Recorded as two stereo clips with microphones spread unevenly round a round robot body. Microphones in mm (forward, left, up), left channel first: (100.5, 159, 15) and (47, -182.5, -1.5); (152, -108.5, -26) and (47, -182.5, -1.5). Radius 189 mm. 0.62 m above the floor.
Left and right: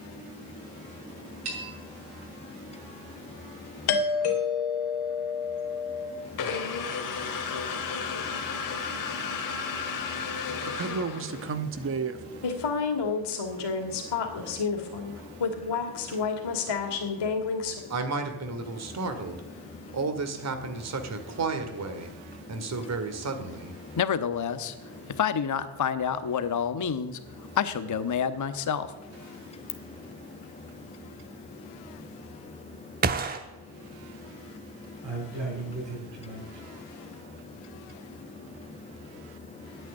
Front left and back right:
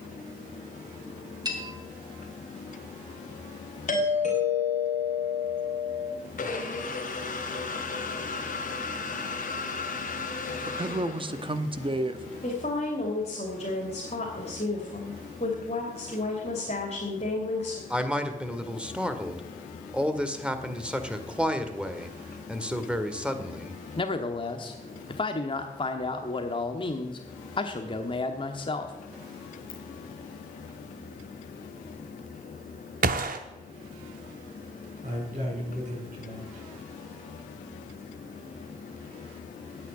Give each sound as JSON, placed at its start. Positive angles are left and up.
{"t": 1.4, "sound": "a bell", "azimuth_deg": -85, "distance_m": 5.0}
{"t": 3.9, "sound": "a doorbell", "azimuth_deg": 70, "distance_m": 3.0}
{"t": 6.4, "sound": "a blender", "azimuth_deg": 50, "distance_m": 1.8}
{"t": 10.7, "sound": "a man speaking", "azimuth_deg": -105, "distance_m": 1.0}
{"t": 12.4, "sound": "a woman speaking", "azimuth_deg": 90, "distance_m": 2.5}
{"t": 17.9, "sound": "a man speaking", "azimuth_deg": -60, "distance_m": 2.0}
{"t": 24.0, "sound": "a man speaking", "azimuth_deg": 65, "distance_m": 1.0}
{"t": 29.7, "sound": "a ringtone", "azimuth_deg": 70, "distance_m": 1.3}
{"t": 33.0, "sound": "a gunshot", "azimuth_deg": -165, "distance_m": 0.6}
{"t": 35.0, "sound": "a man speaking", "azimuth_deg": -140, "distance_m": 5.0}